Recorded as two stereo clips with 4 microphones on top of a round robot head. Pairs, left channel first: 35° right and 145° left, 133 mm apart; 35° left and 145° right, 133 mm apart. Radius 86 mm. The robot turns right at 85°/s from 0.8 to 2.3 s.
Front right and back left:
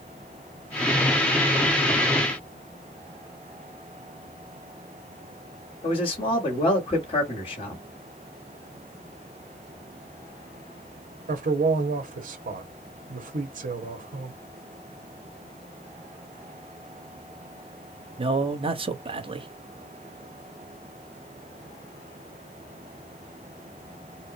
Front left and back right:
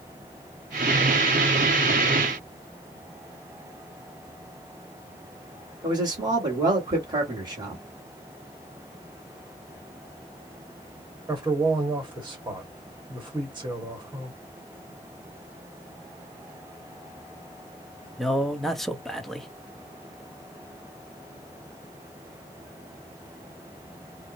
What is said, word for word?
It was a small but well-equipped carpenter shop. After walling off this spot, the fleet sailed off home. No, not so badly.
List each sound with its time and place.
5.8 s a man speaking: 85° right, 1.8 m
11.3 s a man speaking: 145° left, 1.2 m
18.2 s a man speaking: 125° left, 1.0 m